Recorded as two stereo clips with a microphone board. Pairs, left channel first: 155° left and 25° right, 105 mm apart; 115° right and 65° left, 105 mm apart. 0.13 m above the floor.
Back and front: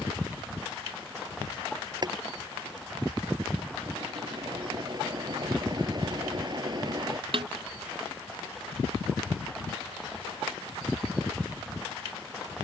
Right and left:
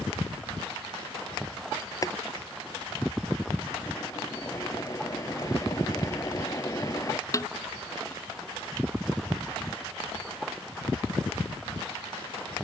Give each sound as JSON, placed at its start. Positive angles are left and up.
{"t": 2.0, "sound": "boiling", "azimuth_deg": -60}
{"t": 7.3, "sound": "a snare drum", "azimuth_deg": -55}